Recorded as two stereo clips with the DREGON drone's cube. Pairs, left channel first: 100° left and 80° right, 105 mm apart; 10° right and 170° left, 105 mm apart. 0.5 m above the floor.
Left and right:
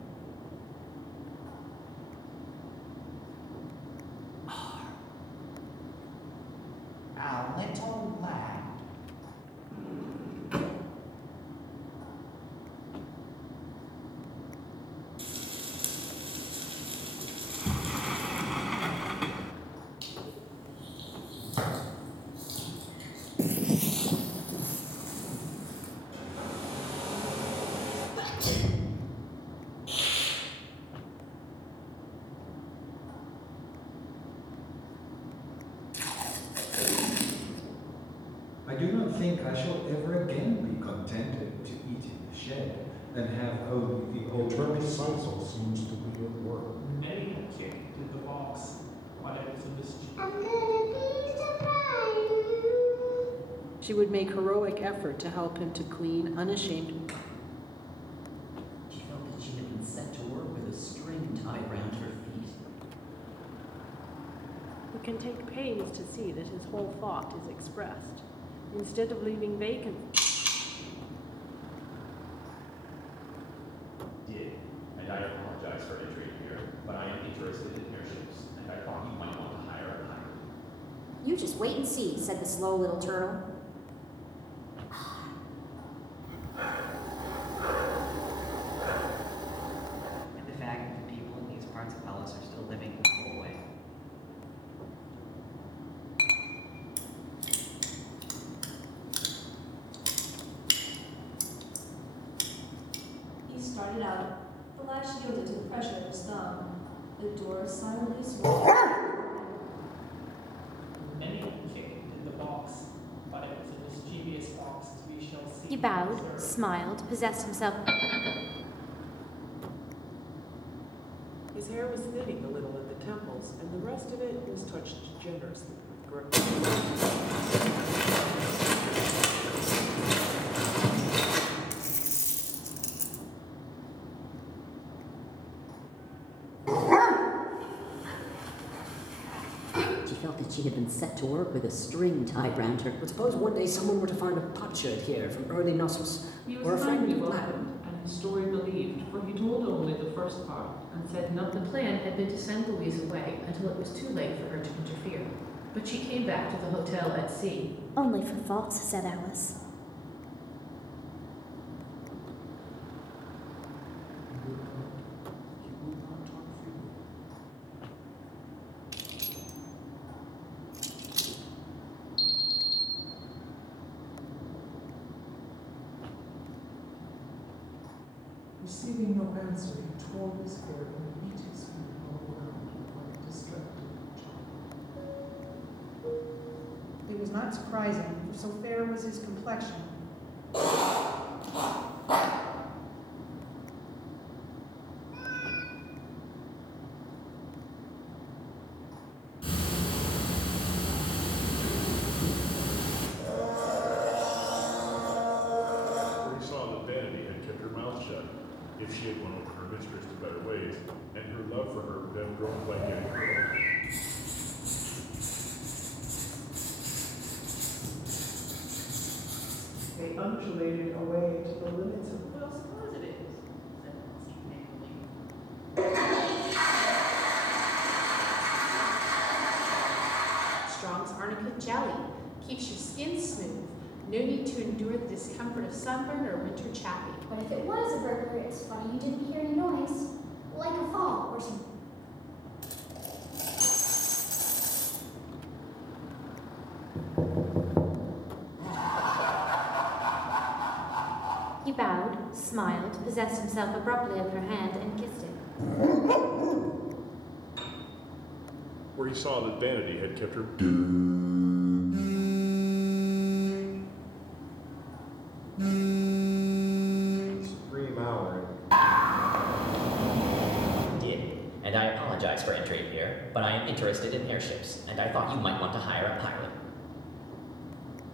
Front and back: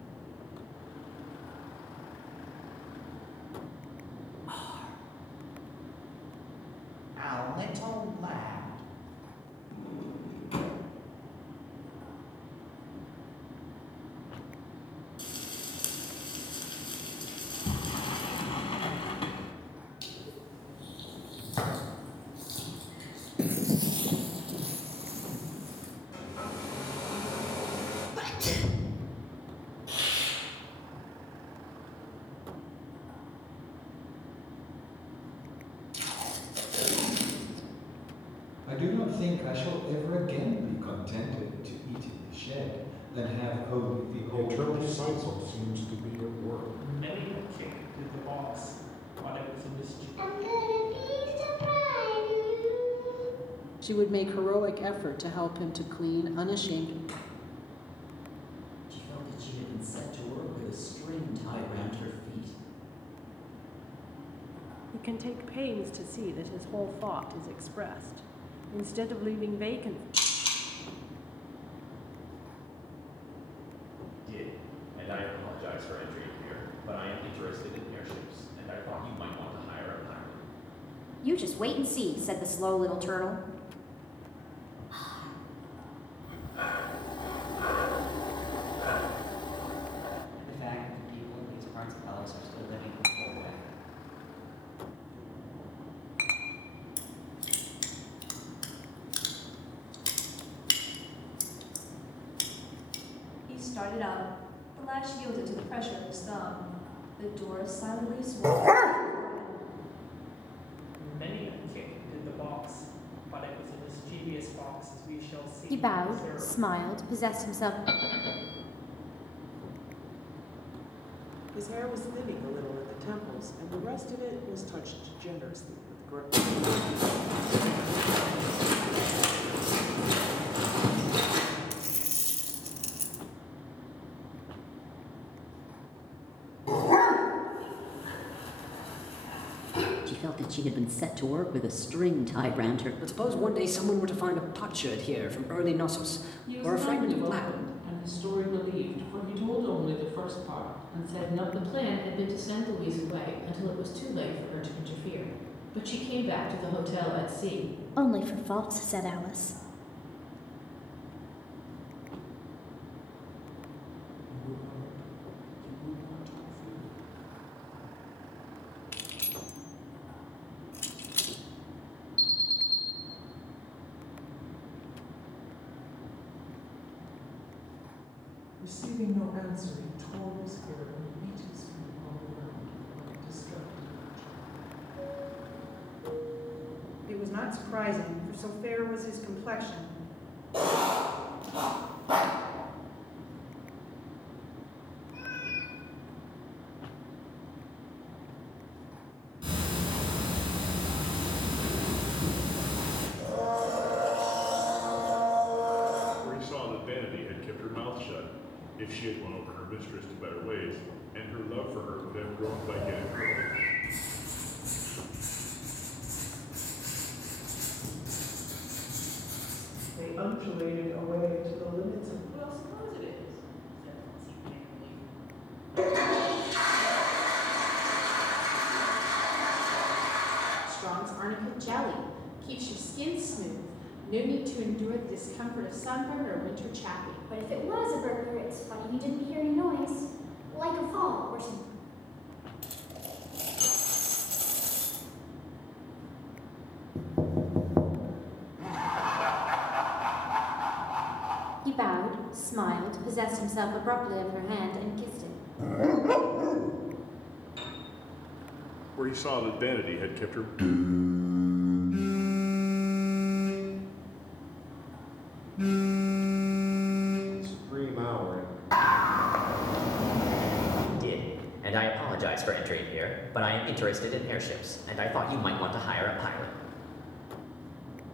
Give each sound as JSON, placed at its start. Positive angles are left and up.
{"t": 4.5, "sound": "whispering", "azimuth_deg": 30, "distance_m": 1.5}
{"t": 7.2, "sound": "a man speaking", "azimuth_deg": 135, "distance_m": 2.5}
{"t": 9.7, "sound": "a sliding door", "azimuth_deg": 0, "distance_m": 1.3}
{"t": 15.2, "sound": "frying", "azimuth_deg": -50, "distance_m": 1.6}
{"t": 17.4, "sound": "a sliding door", "azimuth_deg": 10, "distance_m": 0.9}
{"t": 20.0, "sound": "crushing", "azimuth_deg": -50, "distance_m": 3.5}
{"t": 23.4, "sound": "footsteps", "azimuth_deg": -115, "distance_m": 0.5}
{"t": 26.1, "sound": "a hair dryer", "azimuth_deg": -60, "distance_m": 5.5}
{"t": 28.2, "sound": "a sneeze", "azimuth_deg": 75, "distance_m": 1.8}
{"t": 29.9, "sound": "a hiss", "azimuth_deg": 115, "distance_m": 3.5}
{"t": 35.9, "sound": "tape being pulled", "azimuth_deg": 170, "distance_m": 1.0}
{"t": 38.7, "sound": "a man speaking", "azimuth_deg": 165, "distance_m": 4.5}
{"t": 44.3, "sound": "a man speaking", "azimuth_deg": -125, "distance_m": 1.9}
{"t": 46.8, "sound": "a woman speaking", "azimuth_deg": 140, "distance_m": 4.5}
{"t": 50.2, "sound": "singing", "azimuth_deg": 155, "distance_m": 1.1}
{"t": 53.8, "sound": "a woman speaking", "azimuth_deg": -15, "distance_m": 0.8}
{"t": 57.1, "sound": "chopping", "azimuth_deg": 5, "distance_m": 6.0}
{"t": 58.9, "sound": "a woman speaking", "azimuth_deg": -5, "distance_m": 2.5}
{"t": 64.9, "sound": "a woman speaking", "azimuth_deg": 140, "distance_m": 0.7}
{"t": 70.1, "sound": "a camera shutter", "azimuth_deg": -10, "distance_m": 2.5}
{"t": 74.3, "sound": "a man speaking", "azimuth_deg": 150, "distance_m": 2.0}
{"t": 81.2, "sound": "a woman speaking", "azimuth_deg": -80, "distance_m": 1.1}
{"t": 84.9, "sound": "whispering", "azimuth_deg": 160, "distance_m": 4.0}
{"t": 86.2, "sound": "breathing", "azimuth_deg": -45, "distance_m": 0.6}
{"t": 90.4, "sound": "a man speaking", "azimuth_deg": 20, "distance_m": 3.5}
{"t": 93.0, "sound": "a clink", "azimuth_deg": 105, "distance_m": 0.6}
{"t": 97.0, "sound": "crushing", "azimuth_deg": -45, "distance_m": 1.2}
{"t": 103.5, "sound": "a woman speaking", "azimuth_deg": -95, "distance_m": 4.0}
{"t": 108.4, "sound": "a dog barking", "azimuth_deg": 105, "distance_m": 0.9}
{"t": 111.0, "sound": "a woman speaking", "azimuth_deg": -75, "distance_m": 1.9}
{"t": 115.7, "sound": "a woman speaking", "azimuth_deg": 5, "distance_m": 0.9}
{"t": 117.9, "sound": "a bell", "azimuth_deg": 15, "distance_m": 0.6}
{"t": 121.5, "sound": "a woman speaking", "azimuth_deg": -140, "distance_m": 1.5}
{"t": 126.3, "sound": "a rattle", "azimuth_deg": -175, "distance_m": 2.0}
{"t": 131.7, "sound": "a dropped coin", "azimuth_deg": 160, "distance_m": 0.9}
{"t": 136.7, "sound": "a dog barking", "azimuth_deg": 5, "distance_m": 1.8}
{"t": 140.1, "sound": "a woman speaking", "azimuth_deg": 95, "distance_m": 0.7}
{"t": 143.0, "sound": "a man speaking", "azimuth_deg": 75, "distance_m": 1.3}
{"t": 146.5, "sound": "a woman speaking", "azimuth_deg": -155, "distance_m": 3.5}
{"t": 151.5, "sound": "a woman speaking", "azimuth_deg": -10, "distance_m": 6.0}
{"t": 158.0, "sound": "a woman speaking", "azimuth_deg": 55, "distance_m": 0.8}
{"t": 164.3, "sound": "a man speaking", "azimuth_deg": -5, "distance_m": 3.0}
{"t": 168.9, "sound": "keys jangling", "azimuth_deg": -65, "distance_m": 0.5}
{"t": 172.2, "sound": "an alarm", "azimuth_deg": 125, "distance_m": 2.5}
{"t": 178.6, "sound": "a woman speaking", "azimuth_deg": -135, "distance_m": 5.0}
{"t": 184.9, "sound": "a chime", "azimuth_deg": 180, "distance_m": 1.9}
{"t": 187.1, "sound": "a woman speaking", "azimuth_deg": -125, "distance_m": 2.0}
{"t": 190.5, "sound": "writing", "azimuth_deg": 135, "distance_m": 3.0}
{"t": 195.1, "sound": "a cat meowing", "azimuth_deg": 50, "distance_m": 0.7}
{"t": 199.4, "sound": "ticking", "azimuth_deg": 130, "distance_m": 2.0}
{"t": 203.2, "sound": "a blender", "azimuth_deg": 165, "distance_m": 4.5}
{"t": 206.2, "sound": "a man speaking", "azimuth_deg": 65, "distance_m": 1.7}
{"t": 212.4, "sound": "a bird", "azimuth_deg": -150, "distance_m": 6.0}
{"t": 213.8, "sound": "writing", "azimuth_deg": -70, "distance_m": 5.0}
{"t": 220.0, "sound": "a woman speaking", "azimuth_deg": -140, "distance_m": 3.0}
{"t": 222.3, "sound": "a woman speaking", "azimuth_deg": 180, "distance_m": 5.5}
{"t": 225.8, "sound": "a toilet flushing", "azimuth_deg": -140, "distance_m": 5.5}
{"t": 230.7, "sound": "a woman speaking", "azimuth_deg": -175, "distance_m": 1.7}
{"t": 237.3, "sound": "a woman speaking", "azimuth_deg": -125, "distance_m": 2.0}
{"t": 242.6, "sound": "a dropped coin", "azimuth_deg": 145, "distance_m": 0.9}
{"t": 246.9, "sound": "knocking", "azimuth_deg": -145, "distance_m": 0.8}
{"t": 248.6, "sound": "laughter", "azimuth_deg": 95, "distance_m": 1.8}
{"t": 251.7, "sound": "a woman speaking", "azimuth_deg": -155, "distance_m": 1.4}
{"t": 255.6, "sound": "a dog barking", "azimuth_deg": 90, "distance_m": 0.9}
{"t": 257.6, "sound": "a piano", "azimuth_deg": 145, "distance_m": 3.5}
{"t": 259.0, "sound": "a man speaking", "azimuth_deg": -65, "distance_m": 1.0}
{"t": 260.6, "sound": "singing", "azimuth_deg": -115, "distance_m": 3.0}
{"t": 261.9, "sound": "a phone buzzing", "azimuth_deg": -110, "distance_m": 4.5}
{"t": 267.4, "sound": "a man speaking", "azimuth_deg": 150, "distance_m": 1.2}
{"t": 268.7, "sound": "a scream", "azimuth_deg": -60, "distance_m": 2.5}
{"t": 271.0, "sound": "a man speaking", "azimuth_deg": -65, "distance_m": 1.8}